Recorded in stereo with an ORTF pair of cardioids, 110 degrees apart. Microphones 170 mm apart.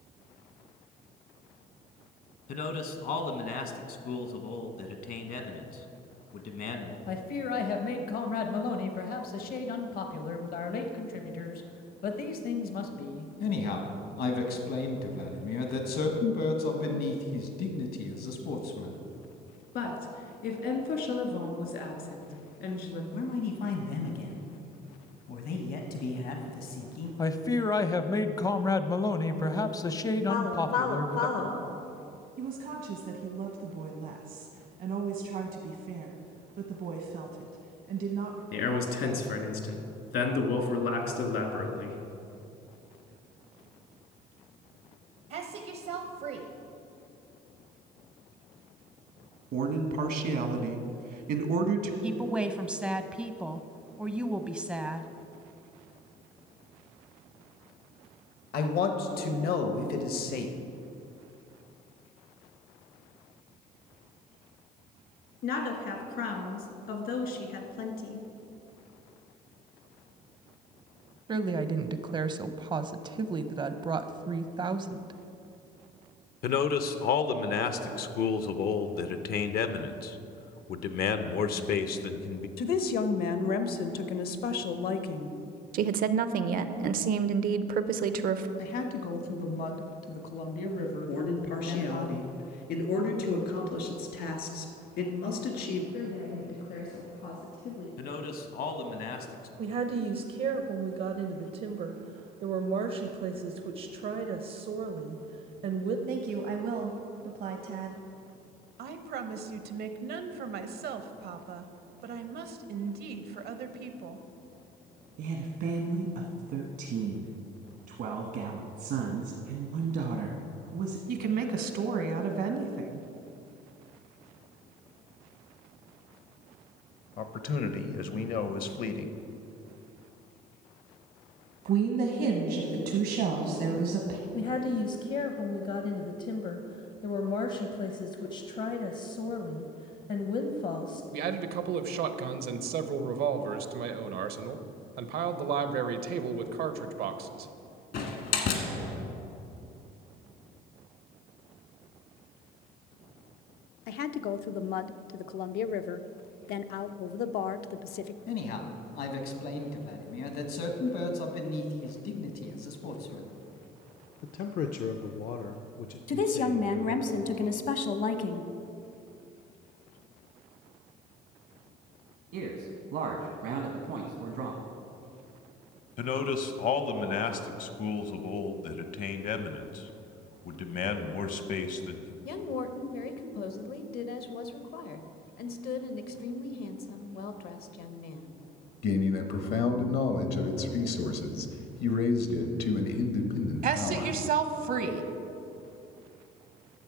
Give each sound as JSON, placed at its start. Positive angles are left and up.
{"t": 2.5, "sound": "a man speaking", "azimuth_deg": 60, "distance_m": 1.2}
{"t": 7.1, "sound": "a man speaking", "azimuth_deg": 60, "distance_m": 0.9}
{"t": 13.4, "sound": "a man speaking", "azimuth_deg": 65, "distance_m": 1.3}
{"t": 19.8, "sound": "a woman speaking", "azimuth_deg": 70, "distance_m": 1.8}
{"t": 23.1, "sound": "a man speaking", "azimuth_deg": 65, "distance_m": 1.2}
{"t": 27.2, "sound": "a man speaking", "azimuth_deg": 20, "distance_m": 0.6}
{"t": 30.3, "sound": "a woman speaking", "azimuth_deg": 65, "distance_m": 0.7}
{"t": 32.4, "sound": "a woman speaking", "azimuth_deg": -60, "distance_m": 0.9}
{"t": 38.5, "sound": "a man speaking", "azimuth_deg": 70, "distance_m": 1.7}
{"t": 45.3, "sound": "a woman speaking", "azimuth_deg": -65, "distance_m": 0.8}
{"t": 49.5, "sound": "a man speaking", "azimuth_deg": -70, "distance_m": 1.1}
{"t": 52.0, "sound": "a woman speaking", "azimuth_deg": -5, "distance_m": 0.5}
{"t": 58.5, "sound": "a man speaking", "azimuth_deg": 65, "distance_m": 0.9}
{"t": 65.4, "sound": "a woman speaking", "azimuth_deg": 65, "distance_m": 1.7}
{"t": 71.3, "sound": "a woman speaking", "azimuth_deg": -30, "distance_m": 0.6}
{"t": 76.4, "sound": "a man speaking", "azimuth_deg": 65, "distance_m": 0.6}
{"t": 82.6, "sound": "a woman speaking", "azimuth_deg": 65, "distance_m": 0.9}
{"t": 85.7, "sound": "a woman speaking", "azimuth_deg": -60, "distance_m": 0.6}
{"t": 88.6, "sound": "a woman speaking", "azimuth_deg": 65, "distance_m": 1.2}
{"t": 91.1, "sound": "a man speaking", "azimuth_deg": 70, "distance_m": 1.9}
{"t": 95.9, "sound": "a woman speaking", "azimuth_deg": 70, "distance_m": 1.7}
{"t": 98.0, "sound": "a man speaking", "azimuth_deg": 60, "distance_m": 1.1}
{"t": 99.6, "sound": "a woman speaking", "azimuth_deg": -65, "distance_m": 0.8}
{"t": 106.1, "sound": "a woman speaking", "azimuth_deg": -65, "distance_m": 0.9}
{"t": 108.8, "sound": "a woman speaking", "azimuth_deg": -70, "distance_m": 0.9}
{"t": 115.2, "sound": "a woman speaking", "azimuth_deg": -65, "distance_m": 1.1}
{"t": 121.1, "sound": "a woman speaking", "azimuth_deg": -65, "distance_m": 1.1}
{"t": 127.2, "sound": "a man speaking", "azimuth_deg": 60, "distance_m": 0.8}
{"t": 131.7, "sound": "a woman speaking", "azimuth_deg": -70, "distance_m": 1.1}
{"t": 134.3, "sound": "a woman speaking", "azimuth_deg": 50, "distance_m": 0.8}
{"t": 141.1, "sound": "a man speaking", "azimuth_deg": -70, "distance_m": 0.8}
{"t": 147.9, "sound": "a door slam", "azimuth_deg": 65, "distance_m": 1.4}
{"t": 153.9, "sound": "a woman speaking", "azimuth_deg": 65, "distance_m": 0.5}
{"t": 158.3, "sound": "a man speaking", "azimuth_deg": 70, "distance_m": 1.4}
{"t": 164.2, "sound": "a man speaking", "azimuth_deg": 55, "distance_m": 0.5}
{"t": 166.1, "sound": "a woman speaking", "azimuth_deg": 50, "distance_m": 0.9}
{"t": 172.3, "sound": "a man speaking", "azimuth_deg": -70, "distance_m": 1.2}
{"t": 176.0, "sound": "a man speaking", "azimuth_deg": 55, "distance_m": 0.9}
{"t": 182.2, "sound": "a woman speaking", "azimuth_deg": 70, "distance_m": 0.9}
{"t": 188.8, "sound": "a man speaking", "azimuth_deg": 70, "distance_m": 1.1}
{"t": 193.6, "sound": "a woman speaking", "azimuth_deg": -60, "distance_m": 0.9}